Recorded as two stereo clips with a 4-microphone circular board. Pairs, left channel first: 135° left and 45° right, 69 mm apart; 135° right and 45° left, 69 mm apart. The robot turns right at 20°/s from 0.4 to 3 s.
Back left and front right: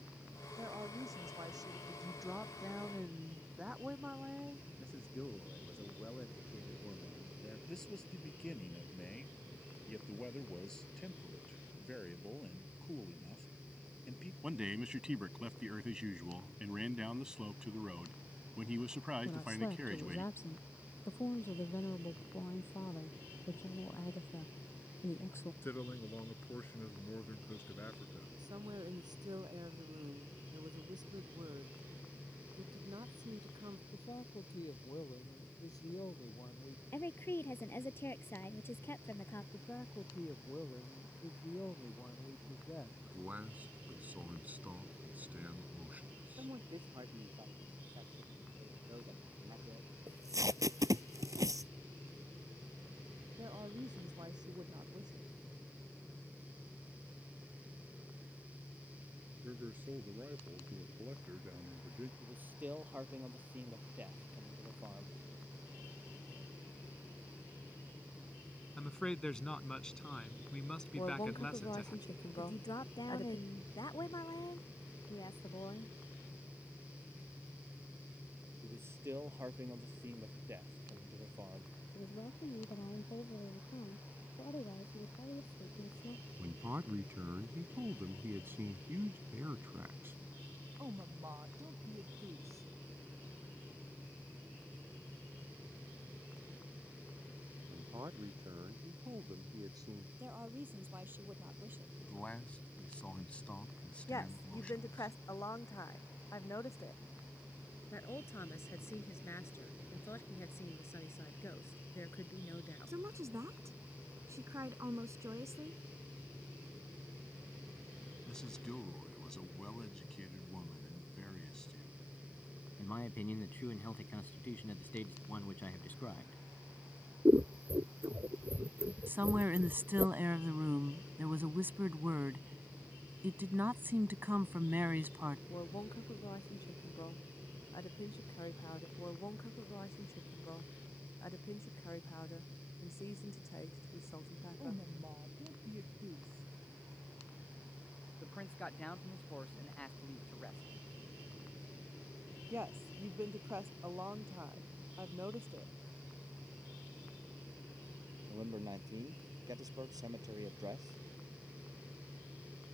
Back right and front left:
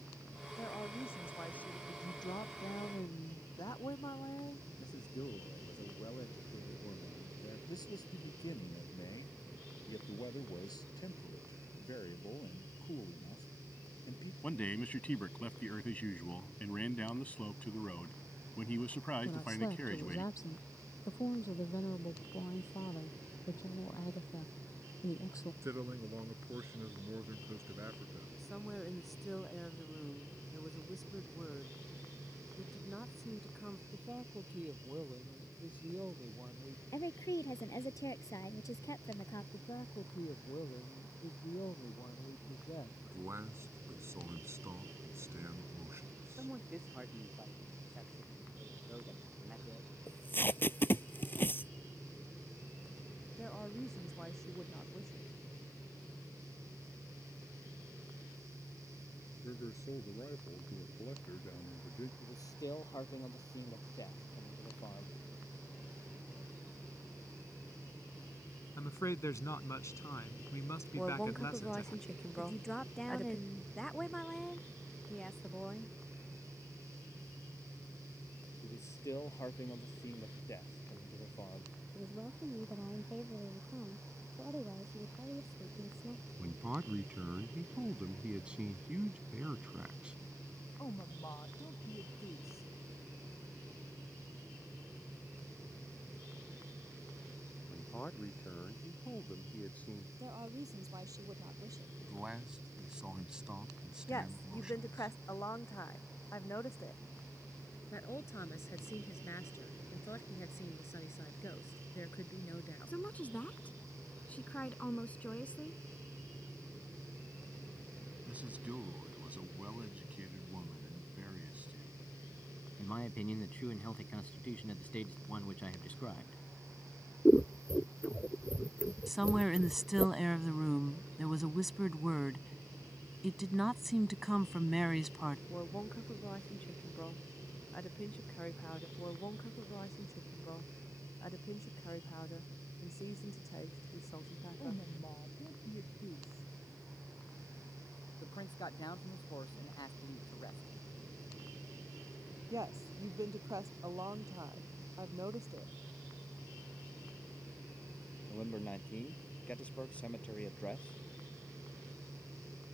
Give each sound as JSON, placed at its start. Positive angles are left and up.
{"t": 0.6, "sound": "a woman speaking", "azimuth_deg": -90}
{"t": 1.9, "sound": "a woman speaking", "azimuth_deg": -145}
{"t": 4.8, "sound": "a man speaking", "azimuth_deg": -150}
{"t": 7.7, "sound": "a man speaking", "azimuth_deg": -145}
{"t": 14.4, "sound": "a man speaking", "azimuth_deg": -105}
{"t": 19.2, "sound": "a woman speaking", "azimuth_deg": -175}
{"t": 25.6, "sound": "a man speaking", "azimuth_deg": 85}
{"t": 28.4, "sound": "a woman speaking", "azimuth_deg": -50}
{"t": 33.9, "sound": "a man speaking", "azimuth_deg": 115}
{"t": 36.9, "sound": "a woman speaking", "azimuth_deg": -170}
{"t": 39.5, "sound": "a man speaking", "azimuth_deg": -155}
{"t": 43.0, "sound": "a man speaking", "azimuth_deg": 15}
{"t": 46.4, "sound": "a man speaking", "azimuth_deg": -35}
{"t": 50.1, "sound": "tape being pulled", "azimuth_deg": -75}
{"t": 53.4, "sound": "a woman speaking", "azimuth_deg": -50}
{"t": 59.4, "sound": "a man speaking", "azimuth_deg": -100}
{"t": 62.2, "sound": "a man speaking", "azimuth_deg": -110}
{"t": 68.8, "sound": "a man speaking", "azimuth_deg": -150}
{"t": 71.0, "sound": "a woman speaking", "azimuth_deg": 140}
{"t": 72.4, "sound": "a woman speaking", "azimuth_deg": 140}
{"t": 78.6, "sound": "a man speaking", "azimuth_deg": -95}
{"t": 82.0, "sound": "a woman speaking", "azimuth_deg": 130}
{"t": 86.4, "sound": "a man speaking", "azimuth_deg": -20}
{"t": 90.8, "sound": "a woman speaking", "azimuth_deg": -90}
{"t": 97.7, "sound": "a man speaking", "azimuth_deg": -70}
{"t": 100.2, "sound": "a woman speaking", "azimuth_deg": 15}
{"t": 102.0, "sound": "a man speaking", "azimuth_deg": 100}
{"t": 104.1, "sound": "a woman speaking", "azimuth_deg": 175}
{"t": 107.9, "sound": "a woman speaking", "azimuth_deg": 180}
{"t": 112.9, "sound": "a woman speaking", "azimuth_deg": -75}
{"t": 118.2, "sound": "a man speaking", "azimuth_deg": 70}
{"t": 122.8, "sound": "a man speaking", "azimuth_deg": 175}
{"t": 127.2, "sound": "scissors", "azimuth_deg": -65}
{"t": 129.1, "sound": "a woman speaking", "azimuth_deg": -40}
{"t": 135.5, "sound": "a woman speaking", "azimuth_deg": 155}
{"t": 139.0, "sound": "a woman speaking", "azimuth_deg": -175}
{"t": 144.6, "sound": "a woman speaking", "azimuth_deg": -100}
{"t": 148.2, "sound": "a man speaking", "azimuth_deg": -150}
{"t": 152.5, "sound": "a woman speaking", "azimuth_deg": 10}
{"t": 158.3, "sound": "a man speaking", "azimuth_deg": -65}